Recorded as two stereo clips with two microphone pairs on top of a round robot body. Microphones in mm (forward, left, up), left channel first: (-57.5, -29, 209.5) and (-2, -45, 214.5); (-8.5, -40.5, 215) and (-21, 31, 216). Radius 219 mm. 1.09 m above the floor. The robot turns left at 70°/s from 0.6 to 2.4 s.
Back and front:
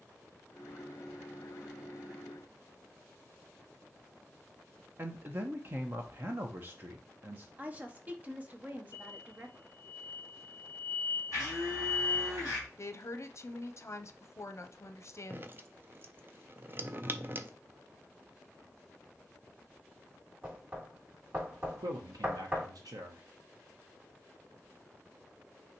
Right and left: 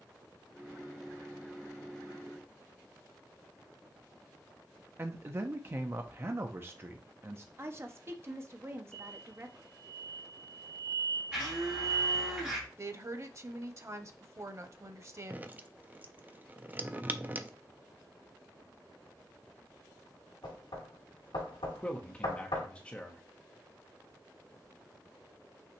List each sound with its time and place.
5.0 s a man speaking: 40° left, 0.5 m
7.6 s a woman speaking: 50° left, 1.0 m
8.9 s an explosion: 5° right, 2.5 m
11.3 s a blender: 30° left, 1.2 m
12.8 s a woman speaking: 140° left, 0.9 m
15.3 s dripping: 35° left, 0.5 m
20.4 s knocking: 75° right, 2.5 m
21.8 s a man speaking: 5° right, 0.9 m